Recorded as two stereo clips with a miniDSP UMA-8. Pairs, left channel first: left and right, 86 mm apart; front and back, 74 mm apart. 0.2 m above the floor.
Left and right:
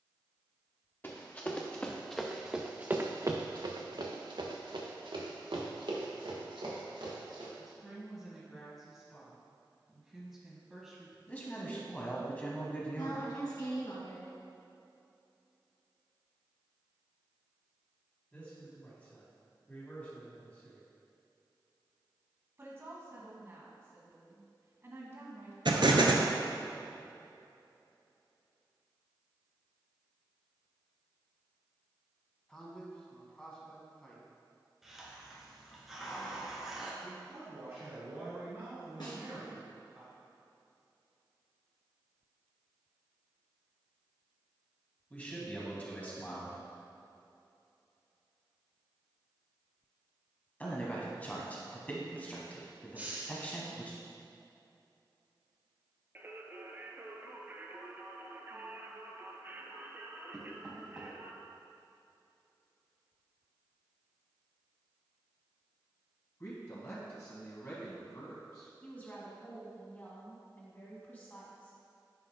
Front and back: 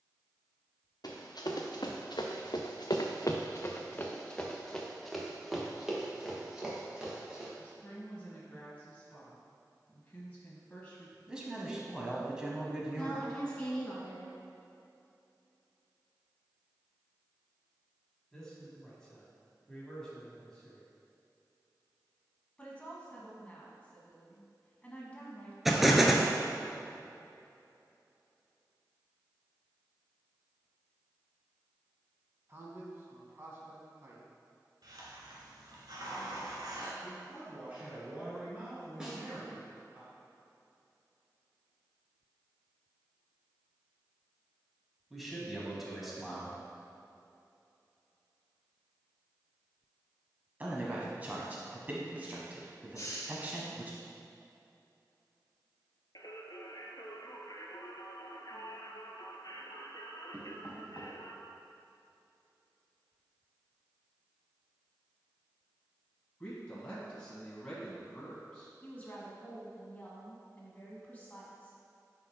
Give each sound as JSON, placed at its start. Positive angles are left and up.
{"t": 1.0, "sound": "running footsteps", "azimuth_deg": 25, "distance_m": 1.3}
{"t": 7.6, "sound": "a woman speaking", "azimuth_deg": -5, "distance_m": 1.2}
{"t": 11.3, "sound": "a man speaking", "azimuth_deg": 120, "distance_m": 1.1}
{"t": 13.0, "sound": "a woman speaking", "azimuth_deg": 70, "distance_m": 2.0}
{"t": 18.3, "sound": "a man speaking", "azimuth_deg": 65, "distance_m": 1.7}
{"t": 22.6, "sound": "a woman speaking", "azimuth_deg": -60, "distance_m": 1.4}
{"t": 25.6, "sound": "an explosion", "azimuth_deg": -95, "distance_m": 0.7}
{"t": 32.5, "sound": "a man speaking", "azimuth_deg": 160, "distance_m": 1.5}
{"t": 34.8, "sound": "a hiss", "azimuth_deg": -175, "distance_m": 1.2}
{"t": 37.0, "sound": "a man speaking", "azimuth_deg": -130, "distance_m": 1.6}
{"t": 39.0, "sound": "a snare drum", "azimuth_deg": 100, "distance_m": 2.0}
{"t": 45.1, "sound": "a man speaking", "azimuth_deg": 95, "distance_m": 1.5}
{"t": 50.6, "sound": "a man speaking", "azimuth_deg": 140, "distance_m": 1.1}
{"t": 53.0, "sound": "a hiss", "azimuth_deg": -30, "distance_m": 1.4}
{"t": 56.1, "sound": "singing", "azimuth_deg": -25, "distance_m": 0.7}
{"t": 60.3, "sound": "knocking", "azimuth_deg": -165, "distance_m": 1.3}
{"t": 66.4, "sound": "a man speaking", "azimuth_deg": 65, "distance_m": 1.5}
{"t": 68.8, "sound": "a woman speaking", "azimuth_deg": 45, "distance_m": 1.7}